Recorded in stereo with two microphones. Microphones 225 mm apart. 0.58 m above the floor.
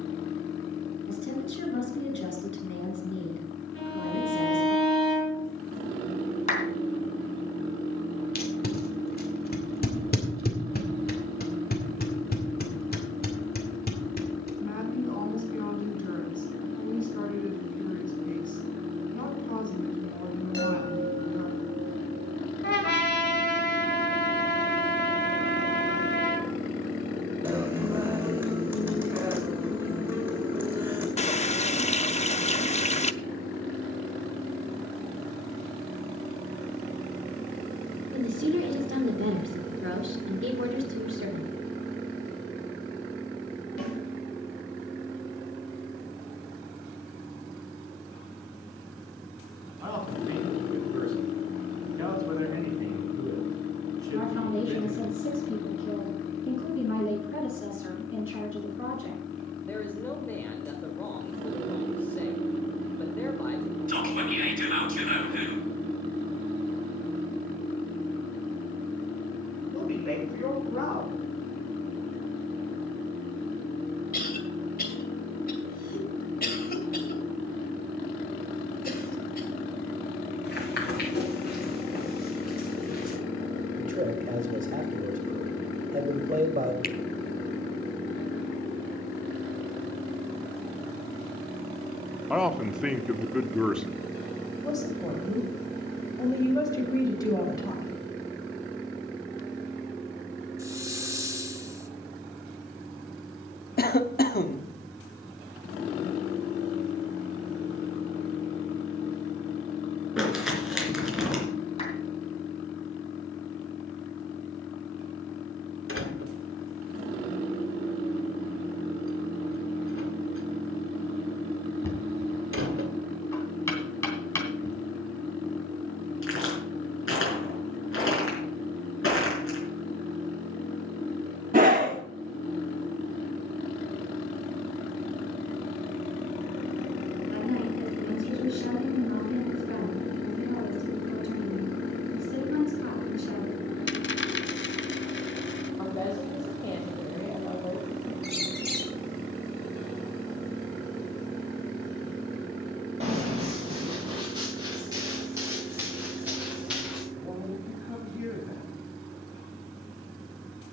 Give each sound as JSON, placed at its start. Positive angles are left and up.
{"t": 1.1, "sound": "a woman speaking", "side_deg": 55, "distance_m": 5.0}
{"t": 3.8, "sound": "a violin", "side_deg": 70, "distance_m": 5.5}
{"t": 6.5, "sound": "a clap", "side_deg": 30, "distance_m": 4.0}
{"t": 8.3, "sound": "tape being pulled", "side_deg": 45, "distance_m": 2.0}
{"t": 14.6, "sound": "a woman speaking", "side_deg": 35, "distance_m": 4.5}
{"t": 20.5, "sound": "a chime", "side_deg": -50, "distance_m": 5.0}
{"t": 22.6, "sound": "a trumpet", "side_deg": 50, "distance_m": 3.5}
{"t": 27.4, "sound": "a guitar", "side_deg": -10, "distance_m": 2.5}
{"t": 31.2, "sound": "a running tap", "side_deg": 30, "distance_m": 0.5}
{"t": 38.1, "sound": "a woman speaking", "side_deg": -65, "distance_m": 1.4}
{"t": 43.8, "sound": "a snare drum", "side_deg": 40, "distance_m": 8.0}
{"t": 49.8, "sound": "a man speaking", "side_deg": -15, "distance_m": 5.5}
{"t": 54.1, "sound": "a woman speaking", "side_deg": 65, "distance_m": 7.0}
{"t": 59.6, "sound": "a man speaking", "side_deg": 10, "distance_m": 1.9}
{"t": 63.9, "sound": "whispering", "side_deg": -40, "distance_m": 5.0}
{"t": 69.7, "sound": "a woman speaking", "side_deg": 35, "distance_m": 6.5}
{"t": 74.1, "sound": "a cough", "side_deg": 40, "distance_m": 3.0}
{"t": 80.5, "sound": "footsteps", "side_deg": 50, "distance_m": 7.5}
{"t": 83.8, "sound": "a man speaking", "side_deg": -30, "distance_m": 1.9}
{"t": 86.8, "sound": "a finger snap", "side_deg": 45, "distance_m": 0.9}
{"t": 92.3, "sound": "a man speaking", "side_deg": -5, "distance_m": 0.8}
{"t": 94.6, "sound": "a woman speaking", "side_deg": 15, "distance_m": 3.5}
{"t": 100.6, "sound": "a hiss", "side_deg": -15, "distance_m": 1.0}
{"t": 103.8, "sound": "a cough", "side_deg": 45, "distance_m": 0.9}
{"t": 110.2, "sound": "crumpling", "side_deg": 0, "distance_m": 3.5}
{"t": 111.8, "sound": "a clap", "side_deg": 25, "distance_m": 4.5}
{"t": 115.9, "sound": "a door slam", "side_deg": -70, "distance_m": 1.9}
{"t": 121.8, "sound": "knocking", "side_deg": 10, "distance_m": 2.5}
{"t": 126.2, "sound": "a crack", "side_deg": 65, "distance_m": 6.0}
{"t": 131.5, "sound": "a scream", "side_deg": -40, "distance_m": 0.8}
{"t": 137.3, "sound": "a woman speaking", "side_deg": -50, "distance_m": 5.5}
{"t": 143.9, "sound": "a dropped coin", "side_deg": 55, "distance_m": 0.5}
{"t": 145.8, "sound": "a woman speaking", "side_deg": 15, "distance_m": 2.5}
{"t": 148.2, "sound": "a bird", "side_deg": -45, "distance_m": 1.7}
{"t": 153.0, "sound": "running footsteps", "side_deg": -30, "distance_m": 5.0}
{"t": 157.1, "sound": "a man speaking", "side_deg": -10, "distance_m": 3.5}